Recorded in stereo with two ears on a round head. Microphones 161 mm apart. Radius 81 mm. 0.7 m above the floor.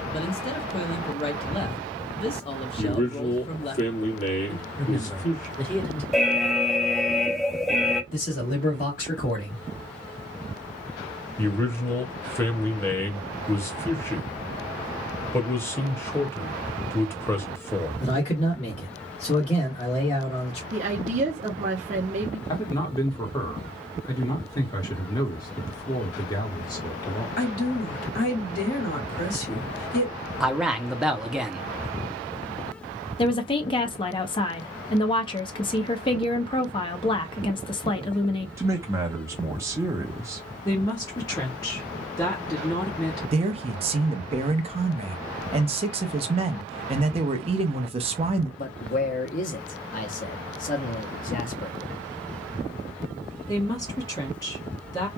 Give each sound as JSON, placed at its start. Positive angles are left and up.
{"t": 0.1, "sound": "a man speaking", "side_deg": 30, "distance_m": 0.6}
{"t": 2.8, "sound": "a man speaking", "side_deg": 45, "distance_m": 1.4}
{"t": 4.5, "sound": "a man speaking", "side_deg": 10, "distance_m": 1.1}
{"t": 6.1, "sound": "an alarm", "side_deg": 0, "distance_m": 0.5}
{"t": 8.1, "sound": "a man speaking", "side_deg": 45, "distance_m": 1.6}
{"t": 11.4, "sound": "a man speaking", "side_deg": 15, "distance_m": 0.8}
{"t": 18.0, "sound": "a man speaking", "side_deg": 35, "distance_m": 1.3}
{"t": 20.7, "sound": "a woman speaking", "side_deg": -40, "distance_m": 0.8}
{"t": 22.5, "sound": "a man speaking", "side_deg": 20, "distance_m": 1.2}
{"t": 27.4, "sound": "a woman speaking", "side_deg": 60, "distance_m": 1.5}
{"t": 30.4, "sound": "a man speaking", "side_deg": -5, "distance_m": 0.6}
{"t": 33.2, "sound": "a woman speaking", "side_deg": 25, "distance_m": 0.5}
{"t": 38.6, "sound": "a man speaking", "side_deg": -15, "distance_m": 0.7}
{"t": 40.6, "sound": "a woman speaking", "side_deg": 20, "distance_m": 0.8}
{"t": 43.3, "sound": "a man speaking", "side_deg": -35, "distance_m": 0.6}
{"t": 48.6, "sound": "a man speaking", "side_deg": 45, "distance_m": 0.7}
{"t": 53.5, "sound": "a woman speaking", "side_deg": 20, "distance_m": 1.2}